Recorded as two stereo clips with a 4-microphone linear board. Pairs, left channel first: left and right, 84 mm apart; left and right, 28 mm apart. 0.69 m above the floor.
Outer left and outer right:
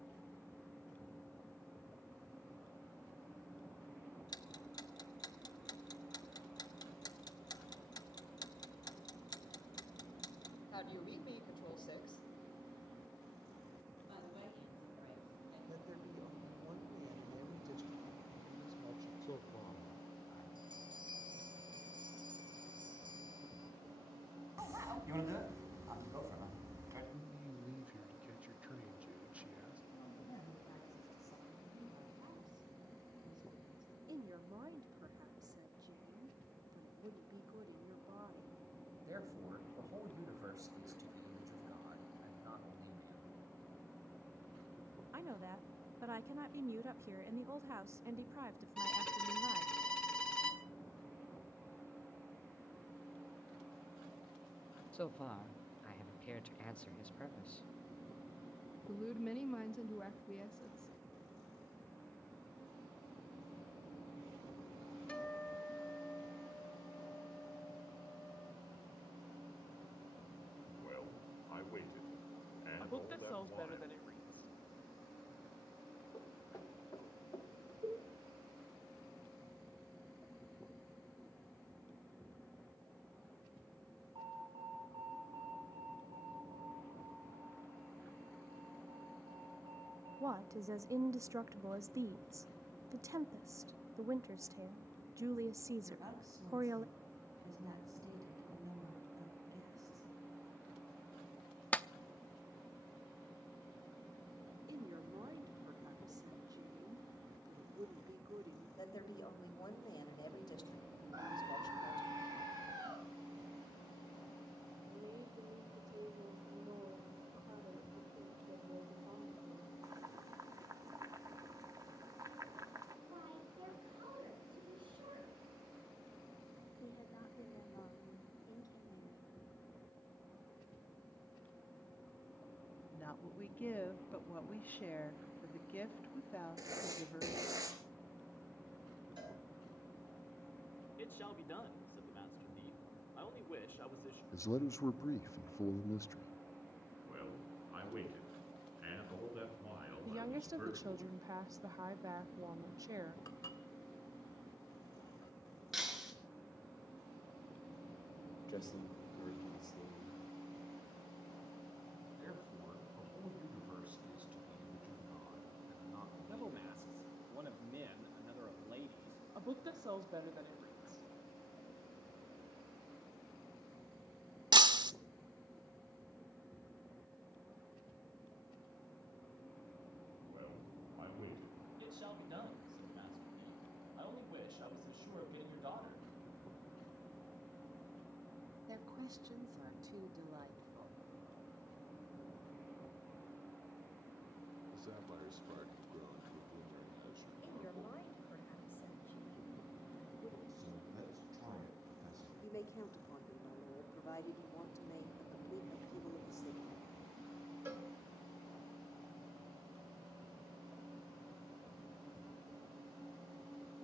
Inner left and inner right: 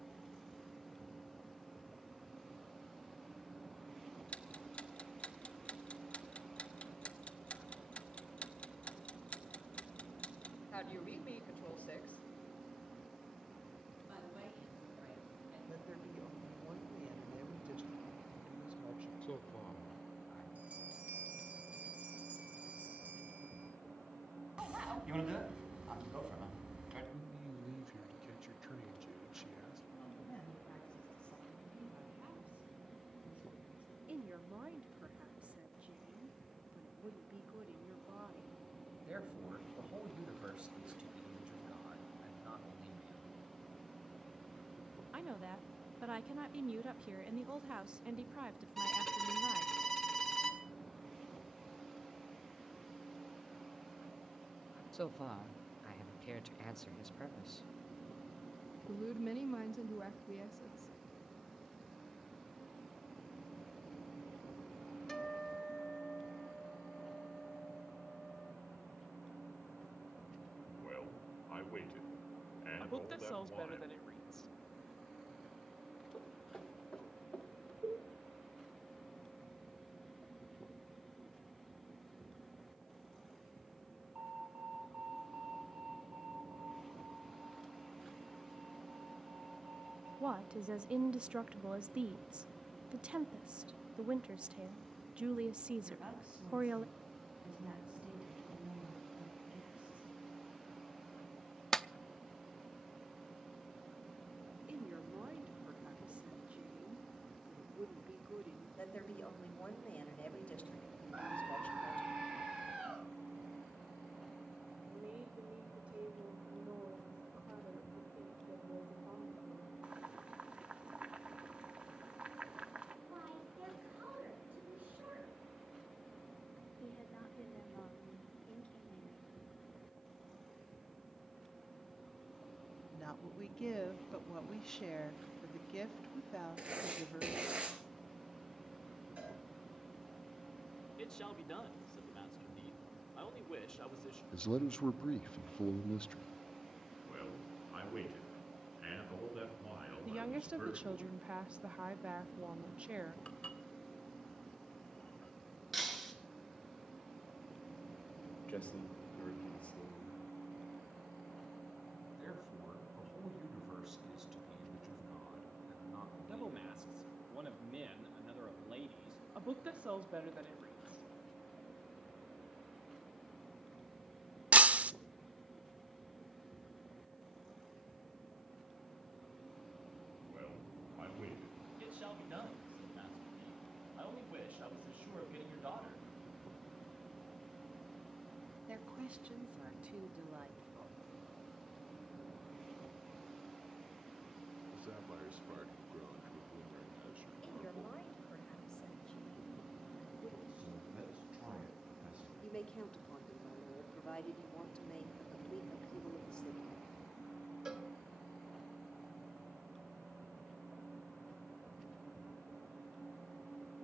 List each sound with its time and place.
4.3 s ticking: 55° left (ahead or behind), 1.6 m
10.7 s a woman speaking: 70° left (ahead or behind), 2.5 m
14.1 s a woman speaking: 85° right, 8.5 m
15.7 s a woman speaking: 50° right (ahead or behind), 2.5 m
19.2 s a man speaking: 45° left (ahead or behind), 2.5 m
20.6 s a bell: 75° right (ahead or behind), 5.5 m
24.6 s a bicycle bell: 35° right (ahead or behind), 4 m
27.1 s a man speaking: 15° right (ahead or behind), 1.2 m
29.9 s a man speaking: 40° left (ahead or behind), 6.5 m
31.5 s a woman speaking: 60° right (ahead or behind), 8 m
34.1 s a woman speaking: 50° right (ahead or behind), 1.2 m
39.1 s a man speaking: 45° right (ahead or behind), 3 m
45.1 s a woman speaking: 35° right (ahead or behind), 0.5 m
48.8 s a violin: 10° left (ahead or behind), 2.5 m
54.9 s a man speaking: 15° left (ahead or behind), 0.9 m
58.9 s a woman speaking: 10° left (ahead or behind), 0.6 m
65.1 s a guitar: 15° left (ahead or behind), 1.7 m
70.8 s a man speaking: 40° left (ahead or behind), 3 m
72.8 s a woman speaking: 20° left (ahead or behind), 0.6 m
76.1 s footsteps: 35° left (ahead or behind), 8 m; by 77.7 s 45° left (ahead or behind), 8 m
77.8 s a cowbell: 45° right (ahead or behind), 9 m
84.2 s an alarm: 75° right (ahead or behind), 7.5 m
90.2 s a woman speaking: 40° right (ahead or behind), 0.6 m
95.8 s a woman speaking: 45° right (ahead or behind), 7 m
101.7 s a clap: 20° left (ahead or behind), 0.7 m
104.7 s a woman speaking: 50° right (ahead or behind), 1.8 m
108.8 s a woman speaking: 55° left (ahead or behind), 4 m
111.1 s a scream: 45° right (ahead or behind), 6 m
114.8 s a woman speaking: 55° right (ahead or behind), 2.5 m
119.8 s boiling: 40° right (ahead or behind), 1.7 m
123.1 s a woman speaking: 80° right, 8 m
126.8 s a woman speaking: 45° left (ahead or behind), 2 m
132.9 s a woman speaking: 20° left (ahead or behind), 1.0 m
136.6 s writing: 45° right (ahead or behind), 4.5 m
139.2 s a cowbell: 70° right (ahead or behind), 8 m
141.0 s a man speaking: 25° left (ahead or behind), 1.7 m
144.3 s a man speaking: 40° left (ahead or behind), 0.6 m
147.1 s a man speaking: 20° right (ahead or behind), 7.5 m
150.1 s a woman speaking: 45° right (ahead or behind), 0.8 m
153.2 s dishes clattering: 45° left (ahead or behind), 2 m
155.7 s breaking glass: 5° right (ahead or behind), 4 m
158.5 s a man speaking: 55° left (ahead or behind), 2 m
162.2 s a man speaking: 15° right (ahead or behind), 4 m
166.3 s a man speaking: 30° right (ahead or behind), 1.4 m
169.3 s a woman speaking: 55° right (ahead or behind), 1.3 m
174.5 s breaking glass: 65° right (ahead or behind), 0.7 m
180.3 s a man speaking: 70° right (ahead or behind), 4.5 m
181.8 s a man speaking: 65° right (ahead or behind), 5 m
188.7 s a woman speaking: 50° right (ahead or behind), 1.2 m
194.7 s a man speaking: 60° right (ahead or behind), 1.5 m
197.4 s a woman speaking: 25° left (ahead or behind), 3.5 m
200.5 s a man speaking: 50° right (ahead or behind), 6 m
202.4 s a woman speaking: 40° left (ahead or behind), 1.7 m
207.7 s a cowbell: 30° right (ahead or behind), 2.5 m